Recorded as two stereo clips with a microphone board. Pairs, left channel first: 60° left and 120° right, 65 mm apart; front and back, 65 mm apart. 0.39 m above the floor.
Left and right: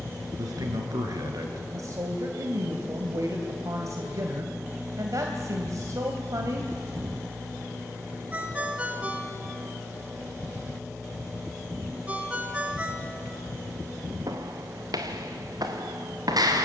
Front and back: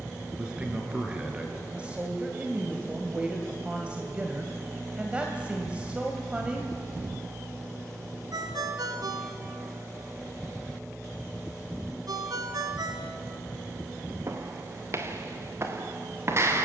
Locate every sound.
0.4 s a man speaking: 105° right, 4.5 m
1.7 s a woman speaking: 110° right, 2.5 m
8.3 s a ringtone: 170° left, 2.5 m
14.3 s footsteps: 135° right, 2 m; by 16.7 s 130° right, 4 m